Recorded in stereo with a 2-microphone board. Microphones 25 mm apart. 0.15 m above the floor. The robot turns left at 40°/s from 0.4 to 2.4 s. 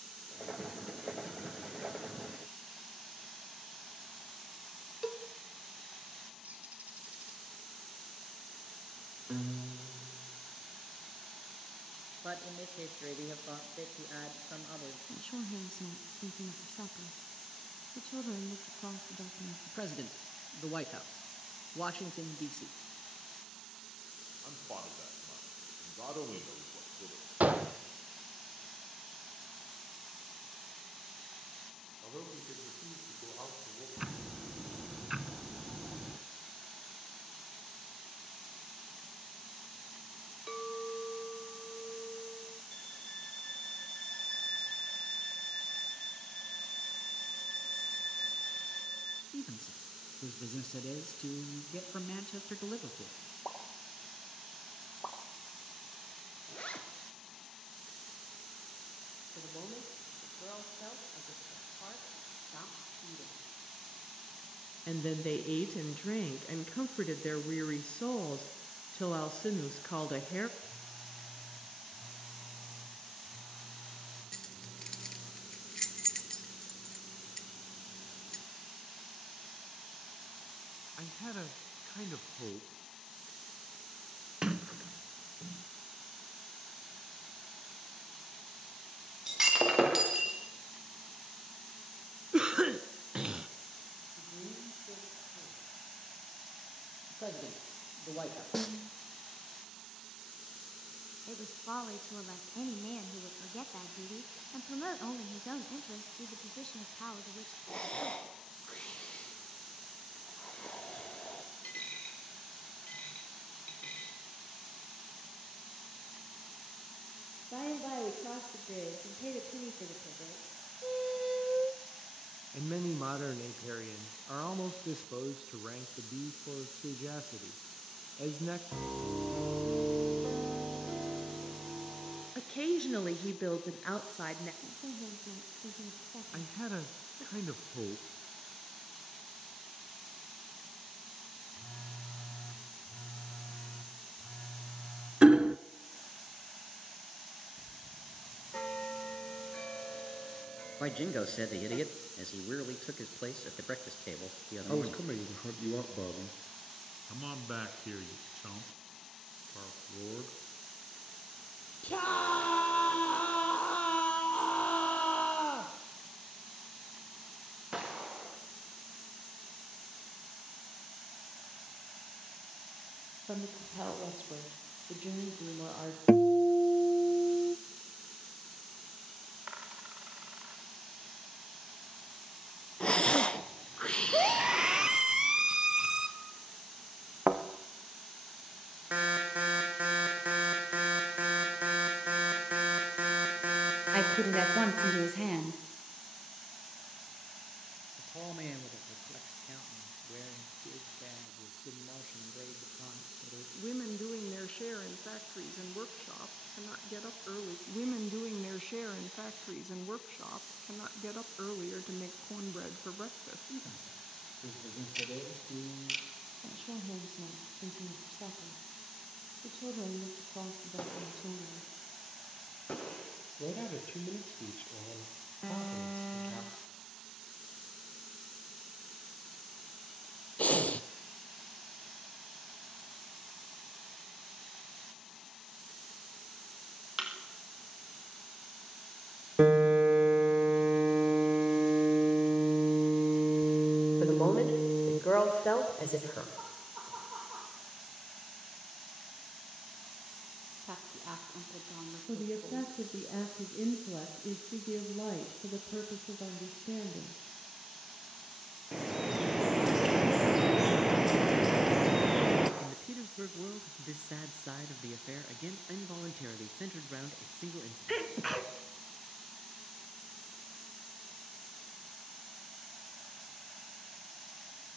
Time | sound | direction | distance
5.0 | a cowbell | 10° right (ahead or behind) | 1.1 m
6.4 | a bird | 65° right (ahead or behind) | 3 m
9.3 | a guitar | 40° right (ahead or behind) | 5.5 m
12.2 | a man speaking | 50° right (ahead or behind) | 2.5 m
15.1 | a woman speaking | 30° left (ahead or behind) | 1.6 m
19.7 | a man speaking | 35° left (ahead or behind) | 1.3 m
24.4 | a man speaking | 70° right (ahead or behind) | 4.5 m
27.4 | a gunshot | 75° right (ahead or behind) | 1.6 m
32.0 | a man speaking | 15° right (ahead or behind) | 8 m
34.0 | ticking | 15° right (ahead or behind) | 1.5 m
40.5 | a clink | centre (ahead or behind) | 1.1 m
42.7 | a violin | 35° left (ahead or behind) | 1.0 m
49.3 | a man speaking | 35° left (ahead or behind) | 1.9 m
53.5 | a pop | 40° left (ahead or behind) | 8 m
56.5 | a zipper | 55° left (ahead or behind) | 3 m
59.4 | a woman speaking | 70° left (ahead or behind) | 6.5 m
64.9 | a woman speaking | 50° left (ahead or behind) | 1.8 m
70.6 | a phone buzzing | 10° right (ahead or behind) | 9 m
74.3 | keys jangling | 20° left (ahead or behind) | 1.6 m
81.0 | a man speaking | 30° left (ahead or behind) | 1.1 m
84.4 | a sliding door | 25° right (ahead or behind) | 0.6 m
89.3 | breaking glass | 15° right (ahead or behind) | 9 m
92.3 | a cough | 30° right (ahead or behind) | 1.2 m
94.2 | a woman speaking | 65° right (ahead or behind) | 10 m
97.1 | a man speaking | 35° left (ahead or behind) | 7 m
98.5 | a snare drum | 10° left (ahead or behind) | 1.7 m
101.3 | a woman speaking | 35° left (ahead or behind) | 1.7 m
107.7 | breathing | 40° left (ahead or behind) | 4.5 m
111.6 | a dropped coin | 85° left | 5.5 m
117.5 | a woman speaking | 25° left (ahead or behind) | 3.5 m
120.8 | a squeak | 20° right (ahead or behind) | 0.9 m
122.5 | a man speaking | 20° right (ahead or behind) | 1.1 m
128.7 | a piano | 85° right | 9.5 m
132.3 | a woman speaking | 20° left (ahead or behind) | 2 m
134.6 | a woman speaking | 75° right (ahead or behind) | 4 m
136.3 | a man speaking | 5° right (ahead or behind) | 1.2 m
141.5 | a phone buzzing | 45° left (ahead or behind) | 8.5 m
145.2 | hammering | 40° right (ahead or behind) | 0.7 m
147.6 | a bell | 50° left (ahead or behind) | 1.1 m
150.8 | a man speaking | 35° left (ahead or behind) | 2.5 m
154.7 | a man speaking | 55° left (ahead or behind) | 2.5 m
157.1 | a man speaking | 10° right (ahead or behind) | 2.0 m
161.8 | a scream | 70° left (ahead or behind) | 4 m
167.7 | a gunshot | 30° right (ahead or behind) | 9.5 m
173.3 | a woman speaking | 70° right (ahead or behind) | 5.5 m
176.1 | a guitar | 45° left (ahead or behind) | 0.5 m
179.5 | a dropped coin | 55° right (ahead or behind) | 4 m
182.8 | breathing | 45° left (ahead or behind) | 0.9 m
184.1 | a scream | 30° right (ahead or behind) | 3 m
187.3 | a thud | 70° right (ahead or behind) | 3 m
188.9 | an alarm | 80° right | 7 m
193.9 | a woman speaking | 5° right (ahead or behind) | 3.5 m
198.0 | a man speaking | 5° right (ahead or behind) | 2.5 m
203.6 | a woman speaking | 40° left (ahead or behind) | 1.6 m
207.7 | a woman speaking | centre (ahead or behind) | 1.0 m
213.5 | a man speaking | 75° left (ahead or behind) | 8 m
214.9 | ticking | 5° right (ahead or behind) | 3 m
216.4 | a woman speaking | 10° right (ahead or behind) | 5 m
220.8 | a gunshot | 65° left (ahead or behind) | 9 m
223.4 | a man speaking | 65° left (ahead or behind) | 3.5 m
225.4 | an alarm | 15° left (ahead or behind) | 6 m
230.4 | breathing | 70° left (ahead or behind) | 1.3 m
237.0 | a thud | 25° right (ahead or behind) | 7.5 m
239.4 | a piano | 55° right (ahead or behind) | 0.7 m
244.0 | a woman speaking | 75° left (ahead or behind) | 8.5 m
246.4 | laughter | 55° right (ahead or behind) | 7 m
250.6 | a woman speaking | 65° right (ahead or behind) | 4.5 m
252.1 | a woman speaking | 20° left (ahead or behind) | 3 m
258.7 | dripping | 10° right (ahead or behind) | 2.5 m
262.6 | a man speaking | 50° right (ahead or behind) | 1.6 m
267.9 | a sneeze | centre (ahead or behind) | 2 m